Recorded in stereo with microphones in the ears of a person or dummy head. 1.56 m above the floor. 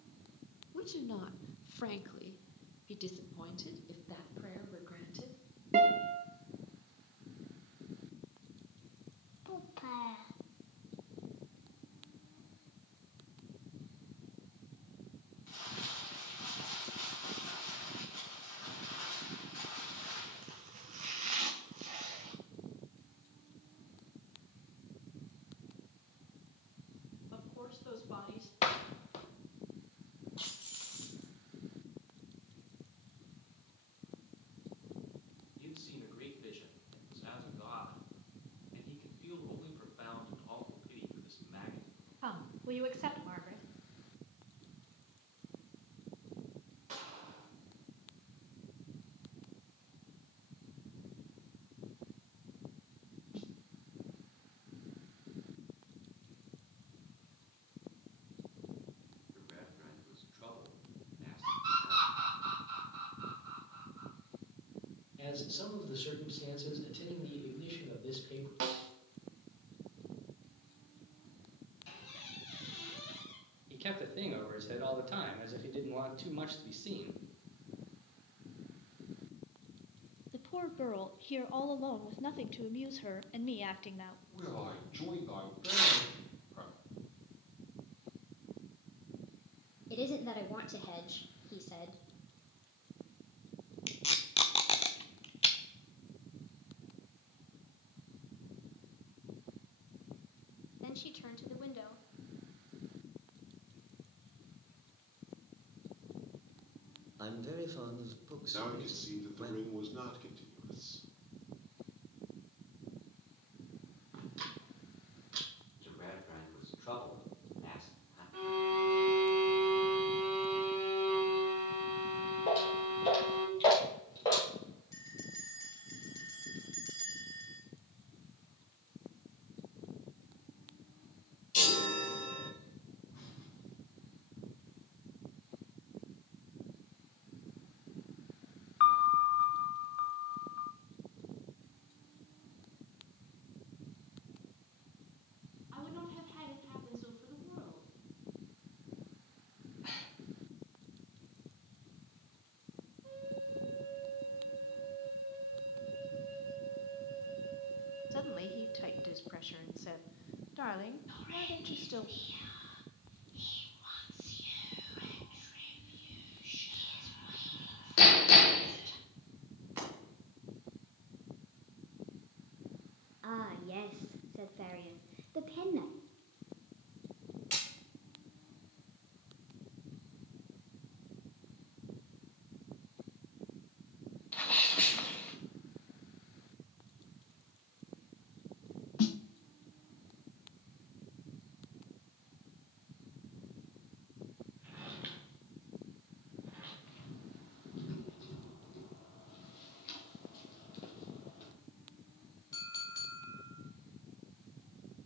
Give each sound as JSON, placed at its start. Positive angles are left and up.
{"t": 0.7, "sound": "a woman speaking", "side_deg": 65, "distance_m": 0.9}
{"t": 5.7, "sound": "a guitar", "side_deg": -30, "distance_m": 1.1}
{"t": 9.4, "sound": "a child speaking", "side_deg": 65, "distance_m": 0.8}
{"t": 15.5, "sound": "crumpling", "side_deg": 40, "distance_m": 3.5}
{"t": 20.4, "sound": "chopping", "side_deg": -40, "distance_m": 1.2}
{"t": 27.3, "sound": "a woman speaking", "side_deg": 85, "distance_m": 2.0}
{"t": 28.6, "sound": "a door slam", "side_deg": 40, "distance_m": 1.2}
{"t": 30.4, "sound": "keys jangling", "side_deg": 30, "distance_m": 1.3}
{"t": 35.6, "sound": "a man speaking", "side_deg": 85, "distance_m": 3.0}
{"t": 42.2, "sound": "a woman speaking", "side_deg": -45, "distance_m": 1.2}
{"t": 46.9, "sound": "a gunshot", "side_deg": -40, "distance_m": 2.0}
{"t": 53.3, "sound": "a snare drum", "side_deg": -5, "distance_m": 0.7}
{"t": 59.3, "sound": "a man speaking", "side_deg": -20, "distance_m": 3.5}
{"t": 61.4, "sound": "a scream", "side_deg": -20, "distance_m": 2.0}
{"t": 65.2, "sound": "a man speaking", "side_deg": 35, "distance_m": 4.0}
{"t": 68.6, "sound": "a snare drum", "side_deg": -60, "distance_m": 1.5}
{"t": 71.8, "sound": "a squeak", "side_deg": 65, "distance_m": 4.5}
{"t": 73.7, "sound": "a man speaking", "side_deg": -35, "distance_m": 1.9}
{"t": 80.3, "sound": "a woman speaking", "side_deg": 40, "distance_m": 0.7}
{"t": 84.3, "sound": "a man speaking", "side_deg": 30, "distance_m": 3.0}
{"t": 85.6, "sound": "tearing paper", "side_deg": 5, "distance_m": 3.5}
{"t": 89.9, "sound": "a woman speaking", "side_deg": 20, "distance_m": 0.8}
{"t": 93.9, "sound": "tape being pulled", "side_deg": 30, "distance_m": 0.6}
{"t": 100.8, "sound": "a woman speaking", "side_deg": 80, "distance_m": 1.0}
{"t": 107.2, "sound": "a man speaking", "side_deg": -15, "distance_m": 1.6}
{"t": 108.5, "sound": "a man speaking", "side_deg": 0, "distance_m": 4.0}
{"t": 114.1, "sound": "ticking", "side_deg": -70, "distance_m": 1.7}
{"t": 115.8, "sound": "a man speaking", "side_deg": 25, "distance_m": 3.5}
{"t": 118.3, "sound": "a violin", "side_deg": -75, "distance_m": 2.5}
{"t": 122.5, "sound": "footsteps", "side_deg": 40, "distance_m": 4.5}
{"t": 124.9, "sound": "a bell", "side_deg": 25, "distance_m": 4.0}
{"t": 131.5, "sound": "a chime", "side_deg": 45, "distance_m": 4.5}
{"t": 133.1, "sound": "an explosion", "side_deg": 65, "distance_m": 5.0}
{"t": 138.8, "sound": "a piano", "side_deg": 60, "distance_m": 0.5}
{"t": 145.7, "sound": "a woman speaking", "side_deg": -10, "distance_m": 4.0}
{"t": 149.6, "sound": "breathing", "side_deg": 80, "distance_m": 5.5}
{"t": 153.0, "sound": "a flute", "side_deg": -45, "distance_m": 1.5}
{"t": 158.1, "sound": "a woman speaking", "side_deg": 60, "distance_m": 0.8}
{"t": 161.1, "sound": "whispering", "side_deg": 35, "distance_m": 3.5}
{"t": 168.0, "sound": "hammering", "side_deg": 75, "distance_m": 3.0}
{"t": 169.8, "sound": "breaking glass", "side_deg": -10, "distance_m": 3.0}
{"t": 173.2, "sound": "a woman speaking", "side_deg": -40, "distance_m": 0.6}
{"t": 177.5, "sound": "hammering", "side_deg": 10, "distance_m": 3.0}
{"t": 184.3, "sound": "a sneeze", "side_deg": 15, "distance_m": 1.7}
{"t": 189.0, "sound": "a snare drum", "side_deg": 75, "distance_m": 0.6}
{"t": 194.6, "sound": "a drawer", "side_deg": -10, "distance_m": 1.0}
{"t": 196.9, "sound": "footsteps", "side_deg": 70, "distance_m": 4.0}
{"t": 202.5, "sound": "a clink", "side_deg": 25, "distance_m": 2.0}